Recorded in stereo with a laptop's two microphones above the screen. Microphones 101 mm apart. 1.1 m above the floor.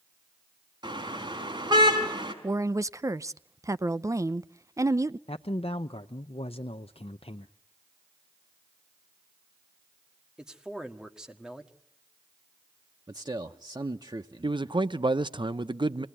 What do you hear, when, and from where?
0.8 s a car horn: 45° right (ahead or behind), 4.5 m
2.4 s a woman speaking: 30° right (ahead or behind), 0.6 m
5.3 s a man speaking: 80° left, 0.5 m
10.4 s a man speaking: 5° right (ahead or behind), 1.8 m
13.1 s a man speaking: 45° right (ahead or behind), 0.6 m
14.4 s a man speaking: 55° right (ahead or behind), 0.6 m